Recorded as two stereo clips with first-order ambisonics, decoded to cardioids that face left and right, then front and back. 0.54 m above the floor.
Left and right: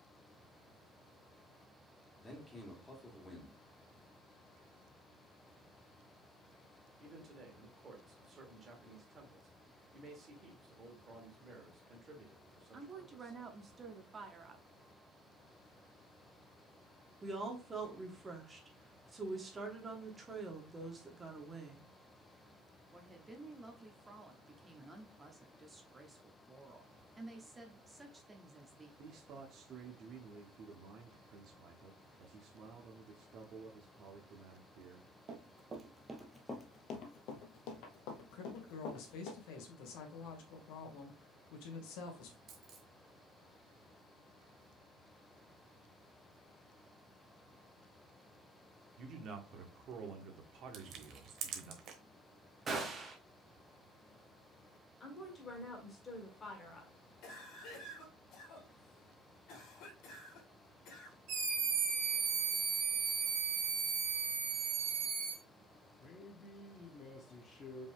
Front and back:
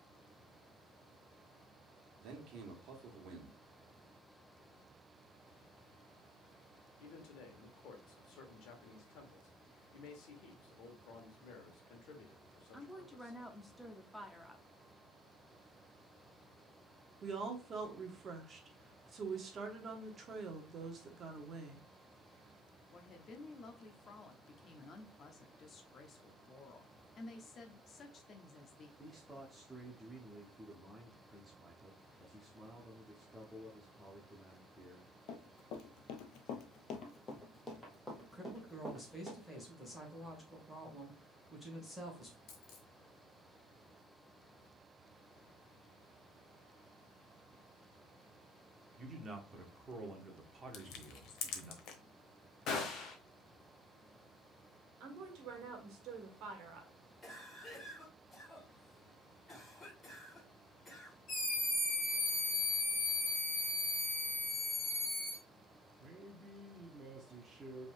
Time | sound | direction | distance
2.2 | a man speaking | 160° left | 1.4 m
7.0 | a man speaking | 25° right | 1.5 m
12.7 | a woman speaking | 85° right | 0.6 m
17.2 | a woman speaking | 155° right | 1.0 m
22.9 | a woman speaking | 20° right | 0.7 m
29.0 | a man speaking | 100° right | 0.8 m
35.3 | running footsteps | 35° right | 1.3 m
38.3 | a woman speaking | 85° left | 1.8 m
42.5 | a dropped coin | 35° right | 1.4 m
49.0 | a man speaking | 115° right | 1.1 m
50.7 | crushing | 40° right | 0.9 m
52.7 | a gunshot | 25° right | 1.1 m
55.0 | a woman speaking | 160° left | 1.6 m
57.2 | a cough | 75° left | 2 m
61.3 | a scream | 55° right | 2 m
66.0 | a man speaking | 125° left | 0.8 m